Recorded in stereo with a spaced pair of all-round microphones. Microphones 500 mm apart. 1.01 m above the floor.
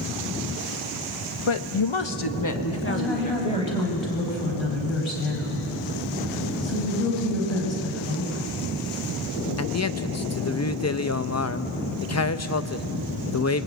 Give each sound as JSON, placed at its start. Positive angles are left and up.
{"t": 1.5, "sound": "a woman speaking", "side_deg": 75, "distance_m": 1.0}
{"t": 2.9, "sound": "a woman speaking", "side_deg": 65, "distance_m": 5.0}
{"t": 9.6, "sound": "a man speaking", "side_deg": 30, "distance_m": 0.7}